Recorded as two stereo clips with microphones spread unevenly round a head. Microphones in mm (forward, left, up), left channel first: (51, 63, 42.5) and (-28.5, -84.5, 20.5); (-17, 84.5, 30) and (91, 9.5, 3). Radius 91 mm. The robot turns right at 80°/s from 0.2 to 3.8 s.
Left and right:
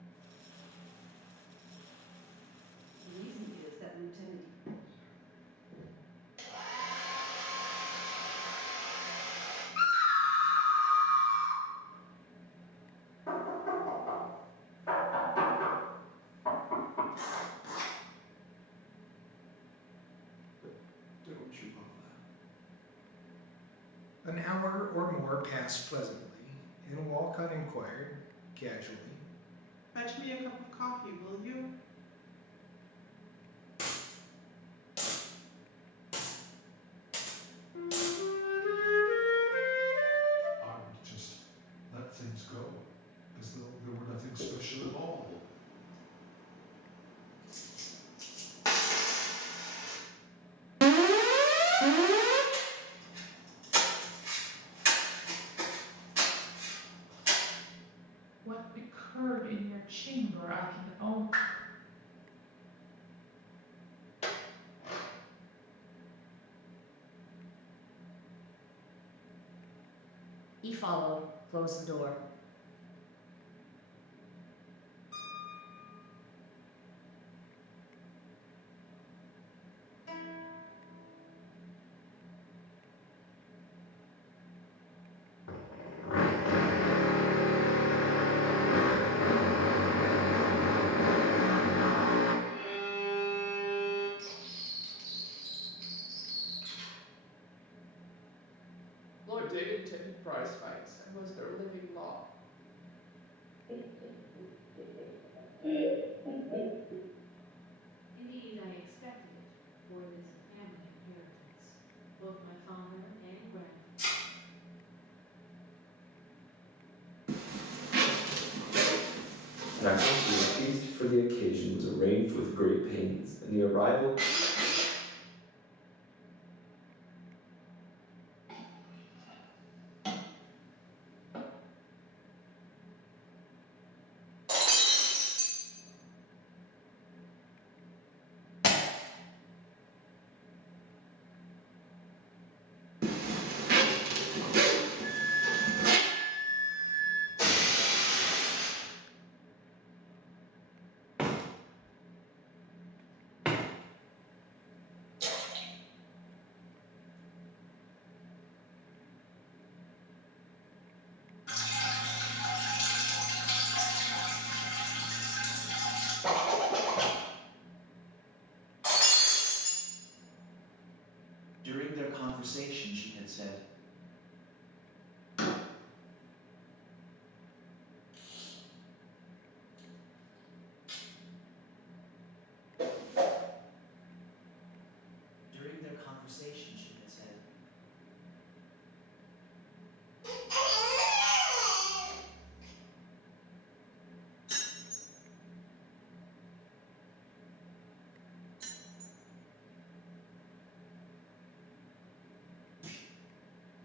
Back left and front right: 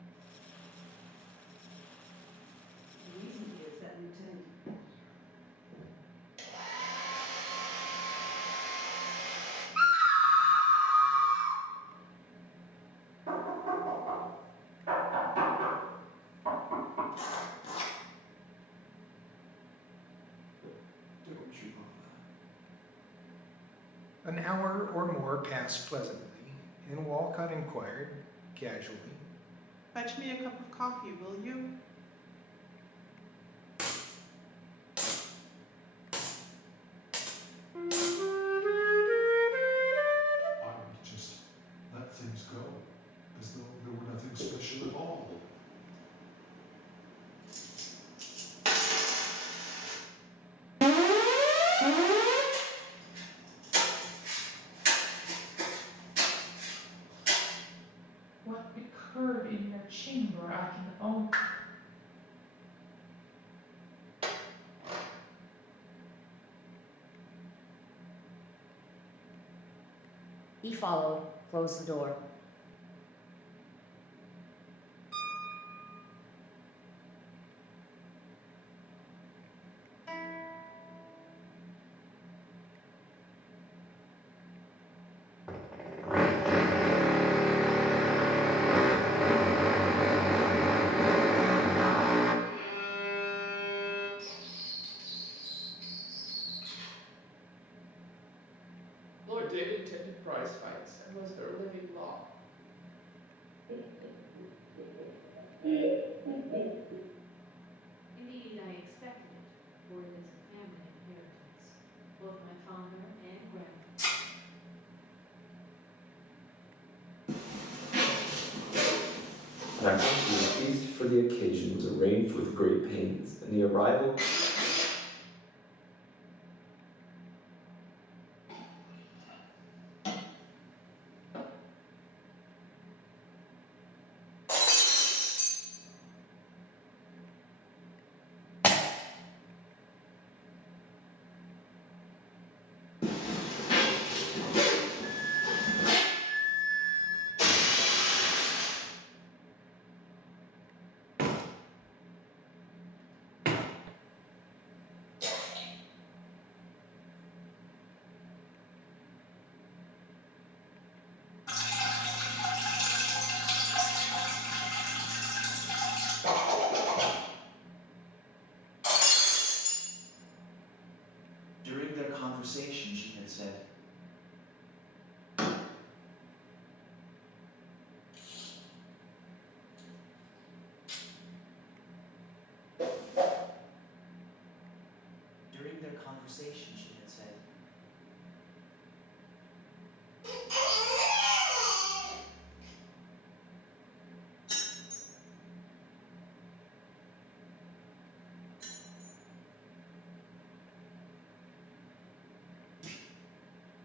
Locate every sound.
3.0 s a woman speaking: 135° right, 1.4 m; by 4.6 s 75° right, 1.4 m
4.7 s footsteps: 140° left, 1.5 m; by 5.9 s 30° right, 1.5 m
6.4 s a hair dryer: 35° right, 0.9 m
9.8 s a scream: 45° left, 1.0 m
13.3 s knocking: 10° right, 2.5 m
17.1 s writing: 95° left, 0.9 m
20.6 s a man speaking: 25° right, 1.8 m
24.2 s a man speaking: 45° left, 0.9 m
29.9 s a woman speaking: 50° left, 1.0 m
33.8 s a dropped coin: 60° left, 1.0 m
37.8 s a flute: 40° left, 0.6 m
40.6 s a man speaking: 105° left, 2 m
44.4 s a dropped coin: straight ahead, 1.4 m
50.8 s an alarm: 90° right, 0.9 m
52.5 s breathing: 40° right, 2.5 m
58.5 s a woman speaking: 100° right, 1.3 m
61.3 s a whoosh: 80° left, 1.3 m
64.2 s a clink: 15° left, 0.9 m
70.6 s a woman speaking: 75° left, 0.8 m
75.1 s a piano: 60° left, 2.5 m
80.1 s a guitar: 70° left, 2.5 m
85.5 s a drill: 55° left, 0.6 m
92.5 s a violin: 135° left, 1.2 m
94.2 s cutlery clinking: 80° right, 1.0 m
99.3 s a woman speaking: 5° right, 1.2 m
103.7 s laughter: 30° right, 0.7 m
108.2 s a woman speaking: 55° left, 1.5 m
114.0 s a thud: 90° left, 2.0 m
117.3 s a zipper: 85° right, 0.8 m
119.8 s a man speaking: 95° left, 2 m
124.2 s a drill: 175° left, 1.1 m
128.5 s a clink: 145° left, 1.2 m
134.5 s breaking glass: 175° right, 0.8 m
138.6 s breaking glass: 75° left, 1.3 m
143.0 s a zipper: 150° right, 0.7 m
145.0 s a flute: 25° left, 0.6 m
147.4 s breaking glass: 130° left, 1.7 m
151.2 s a door slam: 30° right, 0.5 m
155.2 s a splash: 90° right, 1.3 m
161.5 s dripping: 85° left, 2.5 m
166.2 s a zipper: 25° right, 0.9 m
168.8 s breaking glass: 140° left, 2.0 m
171.6 s a man speaking: 55° right, 2.0 m
175.4 s a door slam: 45° left, 1.1 m
178.1 s tape being pulled: 145° left, 1.8 m
182.8 s a whoosh: 85° right, 1.0 m
185.5 s a man speaking: 60° left, 2.5 m
190.2 s a baby crying: 5° left, 2.5 m
194.5 s keys jangling: 100° left, 1.4 m
198.6 s keys jangling: 80° right, 0.8 m
202.8 s a clunk: 35° right, 0.6 m